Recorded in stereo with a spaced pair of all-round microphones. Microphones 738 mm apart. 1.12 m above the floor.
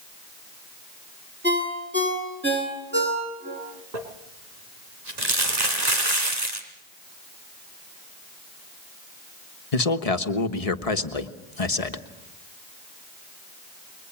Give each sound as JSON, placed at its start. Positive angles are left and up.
{"t": 1.4, "sound": "a ringtone", "side_deg": -15, "distance_m": 8.5}
{"t": 3.9, "sound": "crumpling", "side_deg": -60, "distance_m": 3.0}
{"t": 9.7, "sound": "a man speaking", "side_deg": 50, "distance_m": 1.5}